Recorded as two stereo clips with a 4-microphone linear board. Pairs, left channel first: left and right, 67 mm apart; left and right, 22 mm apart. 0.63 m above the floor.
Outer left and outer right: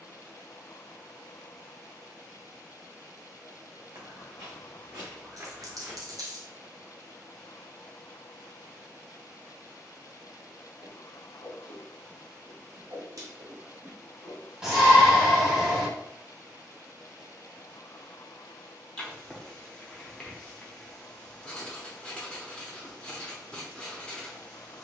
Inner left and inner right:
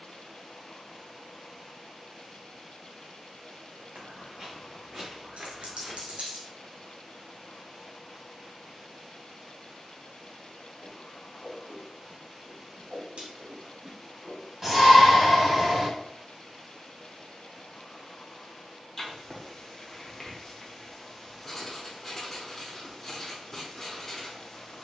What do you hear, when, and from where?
4.0 s footsteps: 60° right (ahead or behind), 1.9 m; by 6.2 s 30° right (ahead or behind), 2.5 m
5.4 s a dropped coin: 65° right (ahead or behind), 1.5 m
10.8 s a whoosh: 60° right (ahead or behind), 1.7 m
14.6 s a shout: 10° right (ahead or behind), 1.7 m
19.0 s writing: 15° left (ahead or behind), 0.8 m